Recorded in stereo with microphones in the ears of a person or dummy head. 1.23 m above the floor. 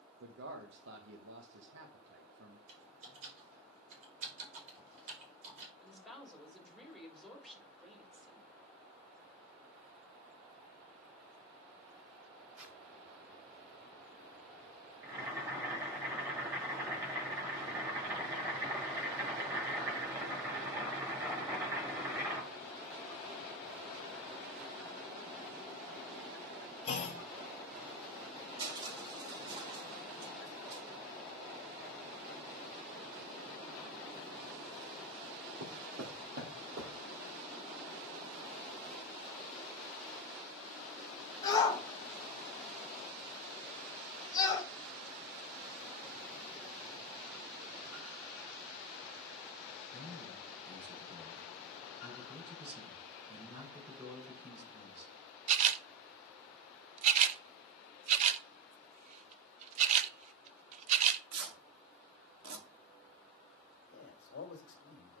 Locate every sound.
0.2 s a man speaking: 70° right (ahead or behind), 1.0 m
2.7 s typing on a keyboard: 45° right (ahead or behind), 4.5 m
5.8 s a woman speaking: centre (ahead or behind), 3 m
12.6 s a zipper: 15° right (ahead or behind), 5 m
15.0 s boiling: 20° right (ahead or behind), 7 m
26.9 s a clunk: 50° left (ahead or behind), 1.3 m
28.6 s crushing: 30° right (ahead or behind), 2 m
35.6 s footsteps: 55° right (ahead or behind), 3 m; by 36.9 s 50° right (ahead or behind), 2 m
41.4 s a shout: 30° left (ahead or behind), 1.9 m
49.9 s a man speaking: 15° right (ahead or behind), 7 m
55.5 s a camera shutter: 45° right (ahead or behind), 0.6 m
61.3 s tearing paper: 80° right, 1.8 m
63.9 s a man speaking: 80° left, 1.7 m